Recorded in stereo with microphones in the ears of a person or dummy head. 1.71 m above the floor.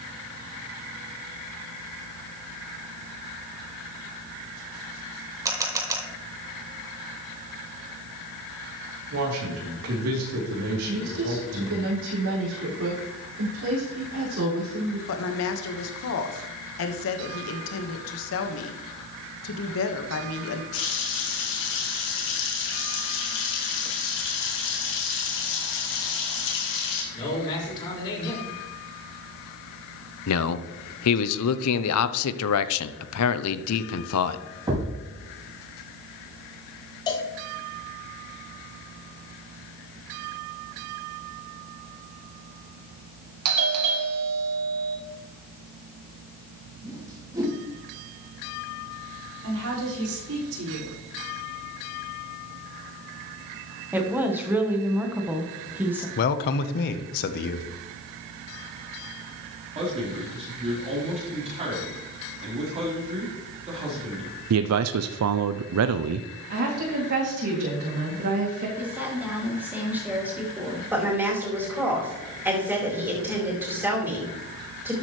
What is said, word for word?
Washington, convinced that the nation He could hope to took an win. empty manuscript book and placed a petal within But my master was cross and said that he intended to sell me to do better by me. And No, Master Tom, it ain't him. No, he was looking in the opposite direction, apparently deep in thought. And how did he speak to you? It was really remarkable. He said, Well, come with me, said the youth. Husbandry disappeared almost entirely, and with husbandry, the husbandman. The advice was followed readily. I have to confess to you, gentlemen, that I have fa- We sat down in the same chair as before. But my master was cross and said that he intended to sell me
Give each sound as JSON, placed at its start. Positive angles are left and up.
{"t": 5.5, "sound": "a camera shutter", "side_deg": -20, "distance_m": 1.1}
{"t": 9.1, "sound": "a man speaking", "side_deg": -75, "distance_m": 3.0}
{"t": 10.9, "sound": "a woman speaking", "side_deg": -80, "distance_m": 5.5}
{"t": 15.1, "sound": "a woman speaking", "side_deg": 70, "distance_m": 1.5}
{"t": 20.7, "sound": "a running tap", "side_deg": 60, "distance_m": 2.5}
{"t": 27.1, "sound": "a man speaking", "side_deg": 25, "distance_m": 6.0}
{"t": 30.3, "sound": "a man speaking", "side_deg": 80, "distance_m": 0.8}
{"t": 34.7, "sound": "a thud", "side_deg": -20, "distance_m": 5.5}
{"t": 37.1, "sound": "a cowbell", "side_deg": 25, "distance_m": 2.0}
{"t": 43.5, "sound": "a doorbell", "side_deg": -85, "distance_m": 1.6}
{"t": 46.8, "sound": "a whoosh", "side_deg": -20, "distance_m": 3.5}
{"t": 49.4, "sound": "a woman speaking", "side_deg": -85, "distance_m": 5.5}
{"t": 53.9, "sound": "a woman speaking", "side_deg": -10, "distance_m": 1.3}
{"t": 56.2, "sound": "a man speaking", "side_deg": 50, "distance_m": 1.0}
{"t": 59.8, "sound": "a man speaking", "side_deg": -30, "distance_m": 4.0}
{"t": 64.5, "sound": "a man speaking", "side_deg": -80, "distance_m": 0.5}
{"t": 66.5, "sound": "a woman speaking", "side_deg": -50, "distance_m": 3.0}
{"t": 68.8, "sound": "a woman speaking", "side_deg": -10, "distance_m": 4.0}
{"t": 70.9, "sound": "a woman speaking", "side_deg": -10, "distance_m": 4.0}